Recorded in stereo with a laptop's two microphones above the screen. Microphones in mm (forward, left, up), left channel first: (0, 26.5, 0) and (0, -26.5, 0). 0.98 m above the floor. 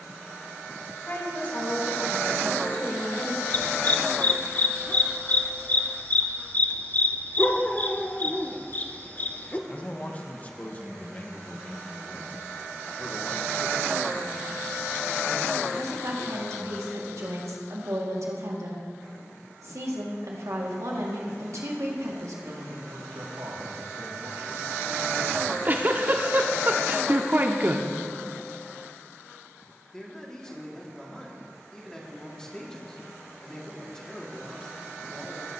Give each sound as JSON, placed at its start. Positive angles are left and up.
{"t": 1.1, "sound": "a woman speaking", "side_deg": 40, "distance_m": 3.5}
{"t": 3.5, "sound": "a dog barking", "side_deg": 35, "distance_m": 0.7}
{"t": 9.7, "sound": "a man speaking", "side_deg": 30, "distance_m": 0.9}
{"t": 15.8, "sound": "a woman speaking", "side_deg": -75, "distance_m": 1.7}
{"t": 22.4, "sound": "a man speaking", "side_deg": -75, "distance_m": 2.0}
{"t": 25.3, "sound": "a giggle", "side_deg": -35, "distance_m": 0.7}
{"t": 29.9, "sound": "a man speaking", "side_deg": 10, "distance_m": 1.9}